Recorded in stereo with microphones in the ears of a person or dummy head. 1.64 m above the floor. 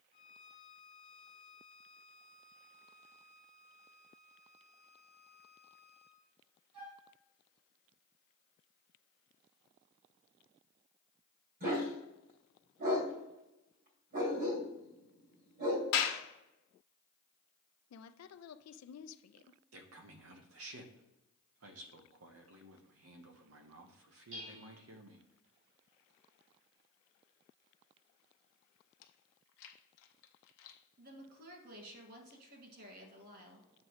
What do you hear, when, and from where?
0.1 s a violin: 55° left (ahead or behind), 1.5 m
6.7 s a flute: 65° right (ahead or behind), 2.5 m
11.6 s a dog barking: 50° right (ahead or behind), 2.5 m
15.9 s a clap: 60° left (ahead or behind), 1.1 m
17.9 s a woman speaking: 85° left, 0.5 m
19.7 s a man speaking: 80° right, 1.0 m
24.3 s dishes clattering: 65° right (ahead or behind), 3 m
29.0 s chewing: 70° left (ahead or behind), 0.7 m
31.0 s a woman speaking: 55° right (ahead or behind), 2 m